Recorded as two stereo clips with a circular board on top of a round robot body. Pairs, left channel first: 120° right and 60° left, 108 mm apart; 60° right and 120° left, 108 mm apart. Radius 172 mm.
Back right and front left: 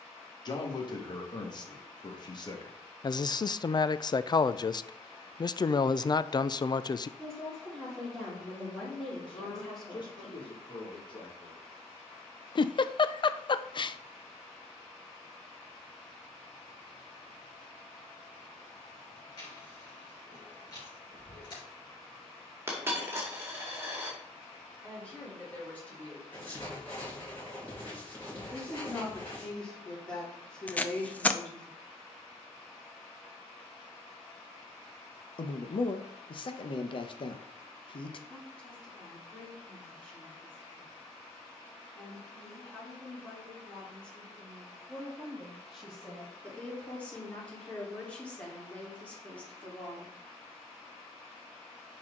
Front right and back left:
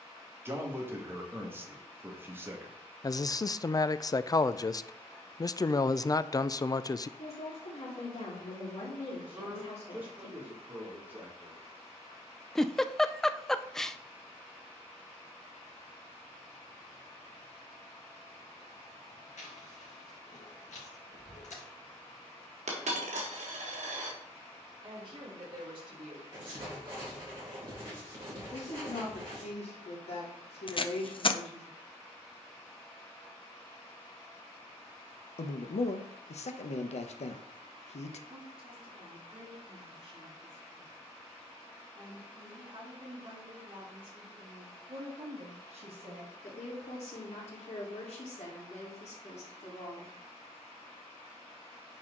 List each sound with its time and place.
0.5 s a man speaking: 170° right, 1.8 m
3.0 s a man speaking: 95° right, 0.5 m
7.2 s a woman speaking: 35° right, 3 m
9.3 s a man speaking: 165° right, 3 m
12.6 s a giggle: 145° right, 0.6 m
19.4 s chewing: 65° right, 4 m
22.7 s a dropped coin: 130° left, 1.7 m
24.8 s a woman speaking: 165° left, 4.5 m
26.3 s writing: 170° left, 5 m
28.5 s a woman speaking: 40° right, 3.5 m
30.7 s tape being pulled: 45° right, 0.8 m
35.4 s a man speaking: 80° right, 0.9 m
38.3 s a woman speaking: 160° left, 4 m
44.9 s a woman speaking: 150° left, 2 m
46.4 s a woman speaking: 40° right, 3.5 m